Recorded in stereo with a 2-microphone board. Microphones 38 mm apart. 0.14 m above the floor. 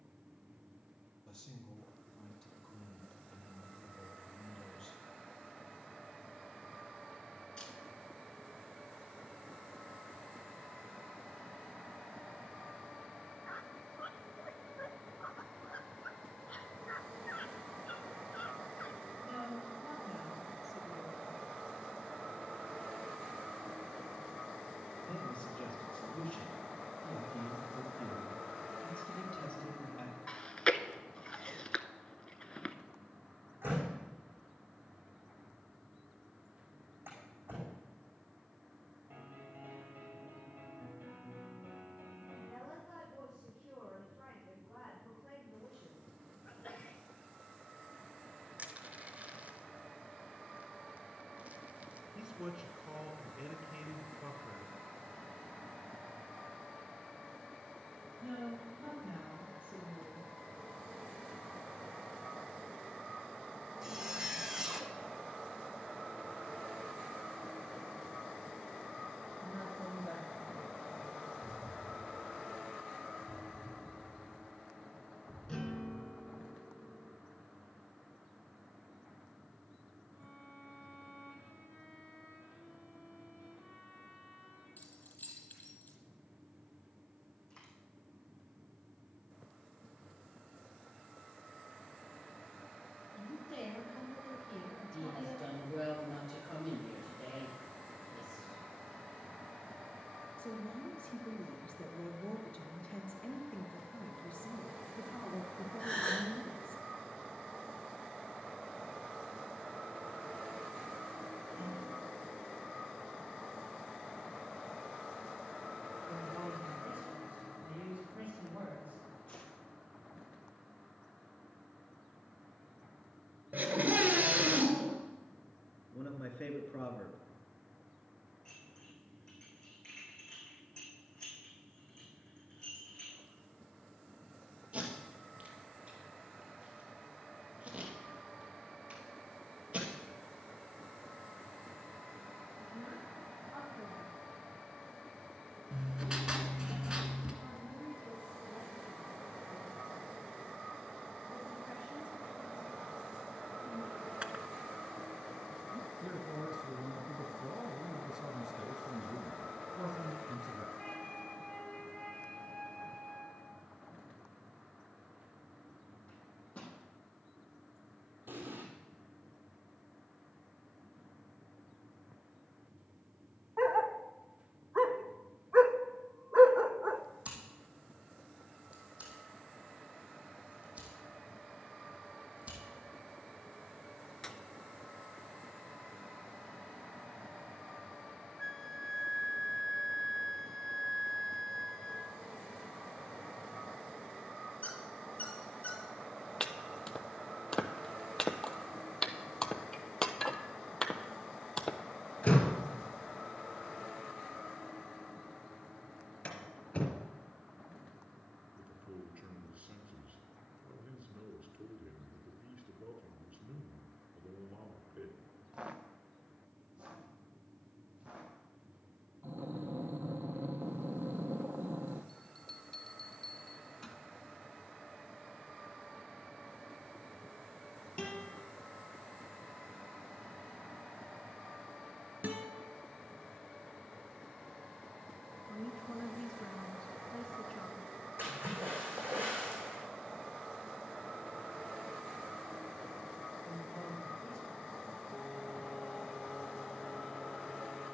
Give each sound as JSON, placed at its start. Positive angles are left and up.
{"t": 1.3, "sound": "a man speaking", "side_deg": 20, "distance_m": 3.5}
{"t": 7.6, "sound": "a camera shutter", "side_deg": 30, "distance_m": 2.0}
{"t": 13.4, "sound": "a squeak", "side_deg": 45, "distance_m": 0.6}
{"t": 19.2, "sound": "a woman speaking", "side_deg": 0, "distance_m": 3.5}
{"t": 25.0, "sound": "a man speaking", "side_deg": 35, "distance_m": 4.0}
{"t": 30.3, "sound": "chewing", "side_deg": 30, "distance_m": 0.5}
{"t": 33.6, "sound": "a door slam", "side_deg": -70, "distance_m": 5.5}
{"t": 39.1, "sound": "a piano", "side_deg": -65, "distance_m": 2.5}
{"t": 42.5, "sound": "a woman speaking", "side_deg": -10, "distance_m": 7.0}
{"t": 46.4, "sound": "a sneeze", "side_deg": 45, "distance_m": 1.8}
{"t": 48.6, "sound": "crushing", "side_deg": -45, "distance_m": 0.8}
{"t": 52.1, "sound": "a man speaking", "side_deg": -20, "distance_m": 1.1}
{"t": 58.2, "sound": "a woman speaking", "side_deg": -30, "distance_m": 5.0}
{"t": 63.8, "sound": "a zipper", "side_deg": -15, "distance_m": 1.1}
{"t": 69.4, "sound": "a woman speaking", "side_deg": 30, "distance_m": 5.0}
{"t": 71.4, "sound": "an explosion", "side_deg": 25, "distance_m": 2.0}
{"t": 75.5, "sound": "a guitar", "side_deg": 25, "distance_m": 1.7}
{"t": 80.1, "sound": "a violin", "side_deg": -65, "distance_m": 5.5}
{"t": 84.8, "sound": "keys jangling", "side_deg": 55, "distance_m": 3.0}
{"t": 87.5, "sound": "a dropped coin", "side_deg": 25, "distance_m": 3.5}
{"t": 93.2, "sound": "a man speaking", "side_deg": 25, "distance_m": 4.0}
{"t": 94.9, "sound": "a woman speaking", "side_deg": 0, "distance_m": 6.5}
{"t": 100.4, "sound": "a woman speaking", "side_deg": 40, "distance_m": 2.0}
{"t": 105.8, "sound": "a gasp", "side_deg": 35, "distance_m": 6.5}
{"t": 111.5, "sound": "a guitar", "side_deg": -60, "distance_m": 5.0}
{"t": 116.0, "sound": "a man speaking", "side_deg": -40, "distance_m": 6.5}
{"t": 119.3, "sound": "a gunshot", "side_deg": 40, "distance_m": 2.0}
{"t": 123.5, "sound": "a scream", "side_deg": -55, "distance_m": 1.7}
{"t": 125.9, "sound": "a man speaking", "side_deg": 50, "distance_m": 1.7}
{"t": 128.4, "sound": "dishes clattering", "side_deg": 25, "distance_m": 5.0}
{"t": 134.7, "sound": "tape being pulled", "side_deg": -35, "distance_m": 3.0}
{"t": 142.6, "sound": "a woman speaking", "side_deg": -30, "distance_m": 5.5}
{"t": 145.7, "sound": "writing", "side_deg": -20, "distance_m": 1.9}
{"t": 147.4, "sound": "a woman speaking", "side_deg": -30, "distance_m": 6.0}
{"t": 154.2, "sound": "a camera shutter", "side_deg": -35, "distance_m": 0.5}
{"t": 155.7, "sound": "a man speaking", "side_deg": -15, "distance_m": 1.4}
{"t": 160.8, "sound": "a flute", "side_deg": 30, "distance_m": 1.8}
{"t": 166.1, "sound": "a microwave", "side_deg": 35, "distance_m": 3.5}
{"t": 168.3, "sound": "an explosion", "side_deg": -75, "distance_m": 1.7}
{"t": 173.6, "sound": "a dog barking", "side_deg": -40, "distance_m": 0.5}
{"t": 177.2, "sound": "scissors", "side_deg": -40, "distance_m": 2.5}
{"t": 184.2, "sound": "a pop", "side_deg": 15, "distance_m": 0.8}
{"t": 188.4, "sound": "a flute", "side_deg": 15, "distance_m": 0.7}
{"t": 194.6, "sound": "a squeak", "side_deg": 50, "distance_m": 2.0}
{"t": 196.4, "sound": "chopping", "side_deg": 20, "distance_m": 0.7}
{"t": 202.2, "sound": "a door slam", "side_deg": 40, "distance_m": 2.0}
{"t": 208.6, "sound": "a man speaking", "side_deg": -40, "distance_m": 1.6}
{"t": 215.5, "sound": "footsteps", "side_deg": -30, "distance_m": 1.1}
{"t": 219.2, "sound": "breathing", "side_deg": -80, "distance_m": 0.8}
{"t": 222.1, "sound": "a bell", "side_deg": 15, "distance_m": 0.8}
{"t": 228.0, "sound": "a guitar", "side_deg": 30, "distance_m": 2.5}
{"t": 232.2, "sound": "a guitar", "side_deg": -50, "distance_m": 1.9}
{"t": 235.5, "sound": "a woman speaking", "side_deg": 25, "distance_m": 1.4}
{"t": 238.2, "sound": "a splash", "side_deg": -60, "distance_m": 6.0}
{"t": 243.4, "sound": "a man speaking", "side_deg": 25, "distance_m": 5.5}
{"t": 245.1, "sound": "singing", "side_deg": 20, "distance_m": 0.9}